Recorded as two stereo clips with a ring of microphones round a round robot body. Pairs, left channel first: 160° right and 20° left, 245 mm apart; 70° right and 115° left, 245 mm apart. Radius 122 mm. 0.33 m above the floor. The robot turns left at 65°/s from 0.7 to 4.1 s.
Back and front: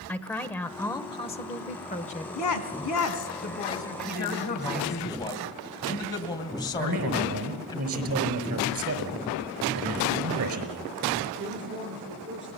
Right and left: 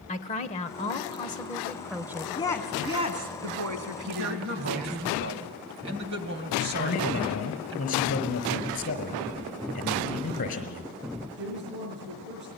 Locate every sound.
0.1 s a woman speaking: 80° right, 1.0 m; by 2.2 s straight behind, 1.0 m
2.4 s a woman speaking: 135° right, 2.5 m; by 5.0 s 110° left, 2.5 m
4.0 s a man speaking: 135° left, 2.5 m; by 7.8 s 130° left, 2.5 m
6.8 s a man speaking: 10° right, 4.5 m
11.4 s a woman speaking: 65° left, 5.5 m